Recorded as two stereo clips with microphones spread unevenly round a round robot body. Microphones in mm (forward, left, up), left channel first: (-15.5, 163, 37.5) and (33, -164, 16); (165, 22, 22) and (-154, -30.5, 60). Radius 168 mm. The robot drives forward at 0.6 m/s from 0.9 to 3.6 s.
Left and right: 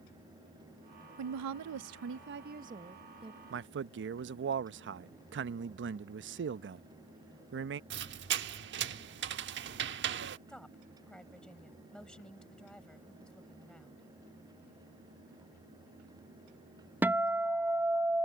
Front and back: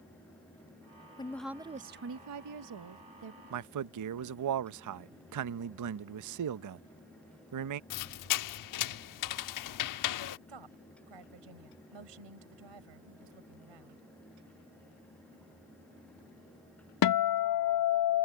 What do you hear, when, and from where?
1.2 s a woman speaking: 60° right; by 3.4 s 155° right
3.5 s a man speaking: 130° right; by 7.8 s 135° right
7.9 s a squeak: 25° right
10.5 s a woman speaking: 175° right
17.0 s a guitar: straight ahead